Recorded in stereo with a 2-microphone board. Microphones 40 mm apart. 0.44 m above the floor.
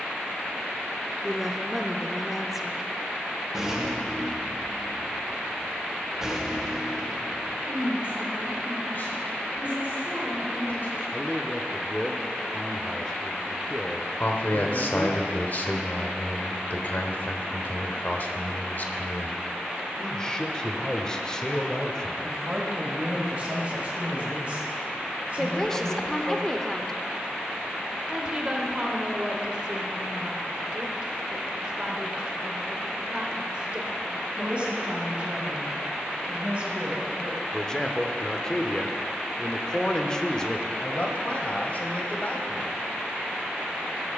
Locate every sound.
1.2 s a woman speaking: 5° right (ahead or behind), 0.7 m
3.5 s a rattle: 15° right (ahead or behind), 1.5 m
7.7 s a woman speaking: 50° left (ahead or behind), 4.5 m
11.1 s a man speaking: 20° left (ahead or behind), 0.8 m
14.2 s a man speaking: 50° left (ahead or behind), 1.3 m
20.0 s a man speaking: 15° left (ahead or behind), 1.1 m
22.2 s a man speaking: 40° right (ahead or behind), 1.9 m
25.4 s a woman speaking: 15° left (ahead or behind), 0.8 m
28.1 s a woman speaking: 20° right (ahead or behind), 1.3 m
34.4 s a woman speaking: 25° right (ahead or behind), 3 m
37.5 s a man speaking: 20° left (ahead or behind), 1.0 m
40.8 s a man speaking: 40° left (ahead or behind), 1.8 m